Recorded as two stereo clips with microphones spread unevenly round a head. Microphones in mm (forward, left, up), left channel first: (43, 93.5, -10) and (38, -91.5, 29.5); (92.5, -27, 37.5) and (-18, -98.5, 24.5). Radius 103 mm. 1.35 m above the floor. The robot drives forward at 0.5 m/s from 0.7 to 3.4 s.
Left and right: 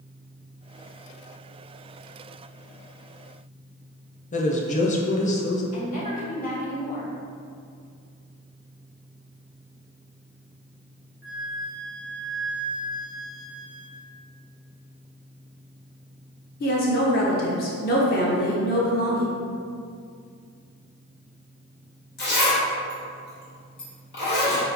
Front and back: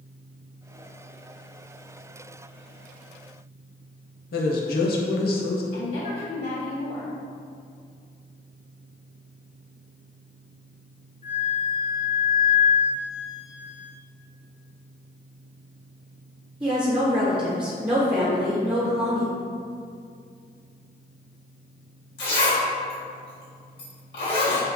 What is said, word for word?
That is just what it says. And never coming back anymore. He has no relatives, no family, no belonging.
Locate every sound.
4.3 s a woman speaking: 35° left, 0.7 m
5.7 s a woman speaking: 45° left, 1.4 m
11.2 s a flute: 35° left, 1.8 m
16.6 s a woman speaking: 140° left, 0.5 m
22.2 s a zipper: 60° left, 1.7 m